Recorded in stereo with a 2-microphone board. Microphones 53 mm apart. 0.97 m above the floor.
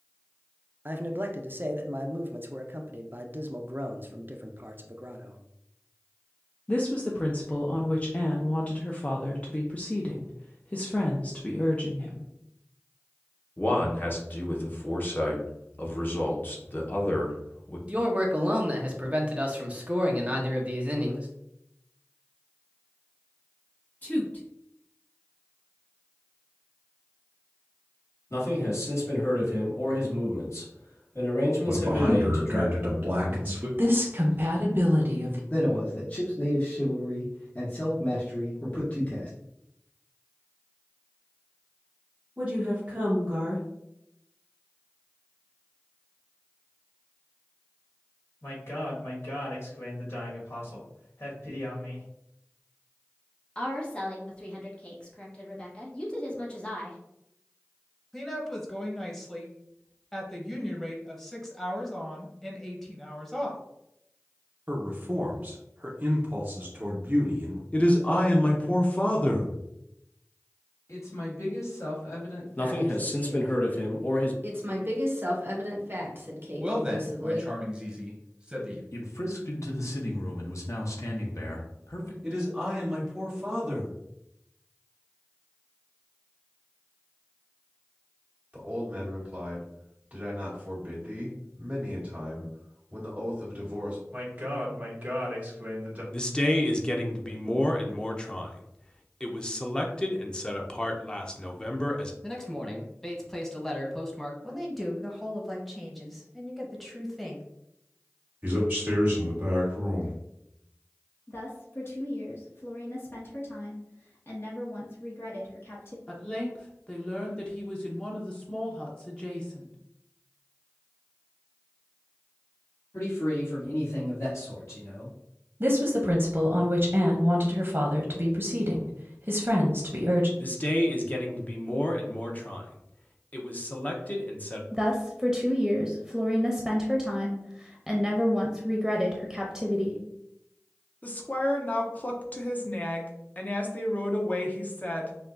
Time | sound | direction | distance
0.8 | a man speaking | 40° right (ahead or behind) | 0.5 m
6.7 | a woman speaking | 25° left (ahead or behind) | 0.5 m
13.6 | a man speaking | 40° left (ahead or behind) | 0.9 m
17.9 | a man speaking | 25° right (ahead or behind) | 0.8 m
24.0 | a woman speaking | 35° left (ahead or behind) | 1.5 m
28.3 | a man speaking | 65° left (ahead or behind) | 1.9 m
31.7 | a man speaking | 35° right (ahead or behind) | 0.7 m
33.8 | a woman speaking | 45° right (ahead or behind) | 0.6 m
35.5 | a man speaking | 30° left (ahead or behind) | 1.7 m
42.4 | a woman speaking | 25° right (ahead or behind) | 1.0 m
48.4 | a man speaking | 60° left (ahead or behind) | 1.5 m
53.5 | a woman speaking | 20° left (ahead or behind) | 1.1 m
58.1 | a woman speaking | 5° left (ahead or behind) | 0.9 m
64.7 | a man speaking | 30° right (ahead or behind) | 0.7 m
67.7 | a man speaking | 25° left (ahead or behind) | 0.6 m
70.9 | a woman speaking | 80° left | 1.7 m
72.6 | a man speaking | 30° left (ahead or behind) | 0.8 m
74.4 | a woman speaking | 45° right (ahead or behind) | 1.1 m
76.6 | a man speaking | 15° right (ahead or behind) | 0.7 m
78.9 | a man speaking | 75° left (ahead or behind) | 1.0 m
82.2 | a man speaking | 15° right (ahead or behind) | 1.4 m
88.5 | a man speaking | 25° right (ahead or behind) | 2 m
94.1 | a man speaking | 30° right (ahead or behind) | 1.3 m
96.1 | a man speaking | 15° left (ahead or behind) | 0.5 m
102.2 | a man speaking | 10° left (ahead or behind) | 0.9 m
104.4 | a woman speaking | centre (ahead or behind) | 0.9 m
108.4 | a man speaking | 30° right (ahead or behind) | 1.9 m
111.3 | a woman speaking | 50° left (ahead or behind) | 1.0 m
116.1 | a woman speaking | 15° left (ahead or behind) | 0.8 m
122.9 | a man speaking | 65° left (ahead or behind) | 1.9 m
125.6 | a woman speaking | 45° right (ahead or behind) | 0.7 m
130.4 | a man speaking | 30° left (ahead or behind) | 0.7 m
134.7 | a woman speaking | 10° right (ahead or behind) | 0.6 m
141.0 | a woman speaking | 30° left (ahead or behind) | 0.7 m